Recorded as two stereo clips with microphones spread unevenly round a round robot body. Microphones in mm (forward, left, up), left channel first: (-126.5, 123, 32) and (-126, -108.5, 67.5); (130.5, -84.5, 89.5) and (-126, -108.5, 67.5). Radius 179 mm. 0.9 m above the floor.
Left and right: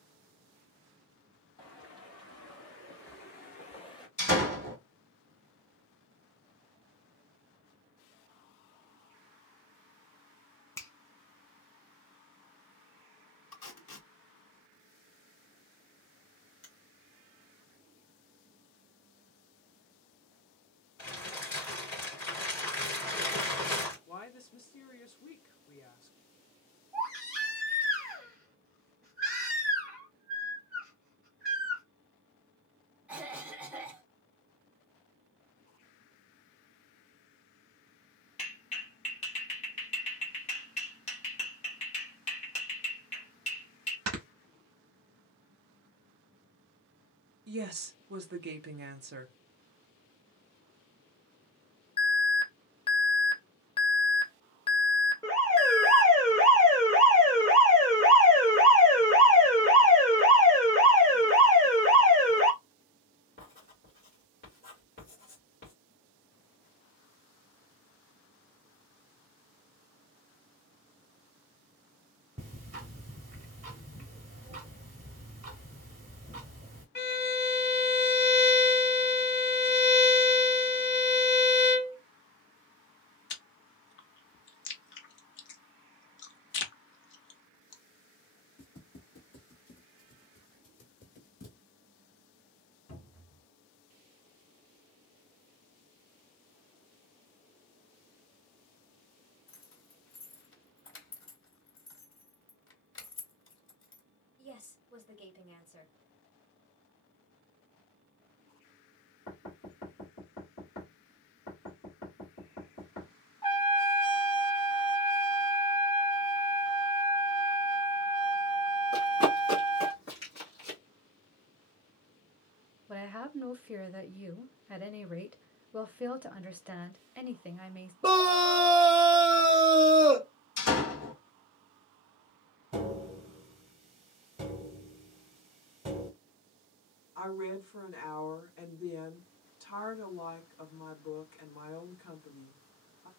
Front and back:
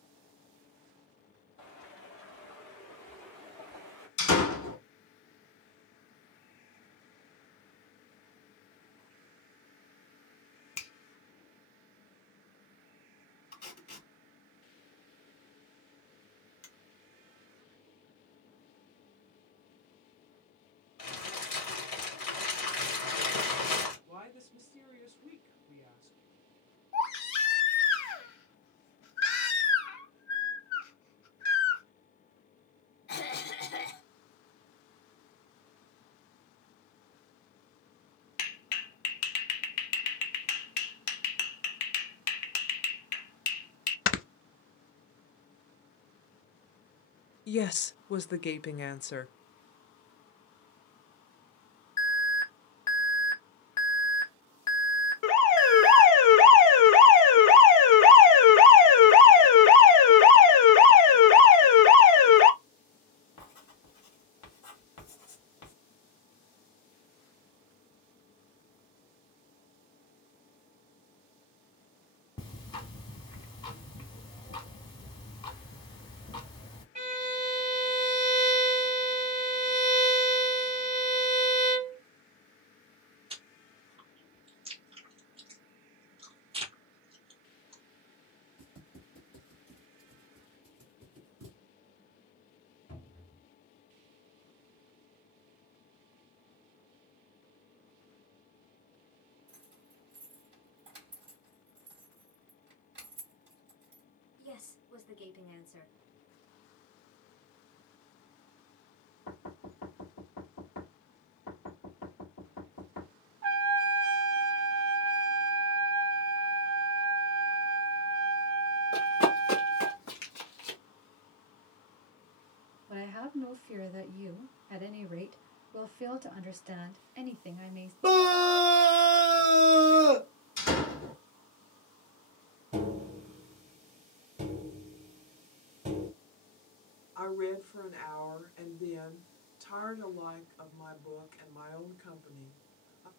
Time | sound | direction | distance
1.6 | footsteps | 40° left | 1.8 m
4.2 | a door slam | 20° left | 1.8 m
10.8 | a finger snap | 50° left | 0.5 m
13.5 | tape being pulled | 60° left | 2.5 m
16.6 | a finger snap | 50° left | 1.4 m
21.0 | crumpling | 40° left | 1.9 m
24.1 | a woman speaking | 115° left | 1.1 m
26.9 | a baby crying | straight ahead | 0.9 m
33.1 | a cough | 5° left | 0.5 m
38.4 | a clap | 25° left | 0.6 m
44.1 | snoring | 40° right | 0.5 m
47.5 | a woman speaking | 45° right | 0.5 m
52.0 | an alarm | 80° left | 0.6 m
55.2 | an alarm | 10° left | 0.5 m
63.4 | writing | 30° left | 1.7 m
72.4 | ticking | 55° right | 0.8 m
77.0 | a violin | 125° left | 1.5 m
83.3 | chewing | 110° left | 0.6 m
88.6 | footsteps | 45° left | 2.0 m
92.9 | a cupboard door | 70° left | 1.9 m
99.5 | keys jangling | 125° left | 1.4 m
104.4 | a woman speaking | 20° left | 1.8 m
109.3 | knocking | 55° left | 1.9 m
113.4 | a trumpet | 155° left | 0.9 m
118.9 | running footsteps | 55° left | 1.3 m
122.9 | a woman speaking | 175° left | 0.9 m
128.0 | a scream | 165° right | 0.8 m
130.6 | a door slam | 70° left | 1.8 m
132.7 | tapping | 120° right | 0.9 m
137.2 | a woman speaking | 45° left | 1.4 m